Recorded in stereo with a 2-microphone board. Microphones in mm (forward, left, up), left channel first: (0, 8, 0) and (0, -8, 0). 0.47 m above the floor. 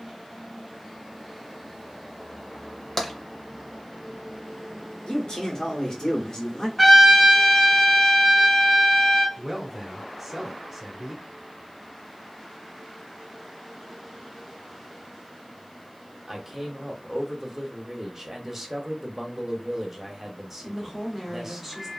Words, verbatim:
You can't always do as you like. Well then, sell it, said he. I came up over the little ridge and discovered the bungalow village I had been seeking. In the whole narrative, she's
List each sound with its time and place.
3.0 s tapping: 35° left (ahead or behind), 0.7 m
5.1 s a man speaking: 30° left (ahead or behind), 0.8 m
6.8 s a trumpet: centre (ahead or behind), 1.1 m
9.4 s a man speaking: 30° right (ahead or behind), 0.9 m
16.3 s a man speaking: 25° right (ahead or behind), 0.8 m
20.6 s a woman speaking: 20° right (ahead or behind), 1.2 m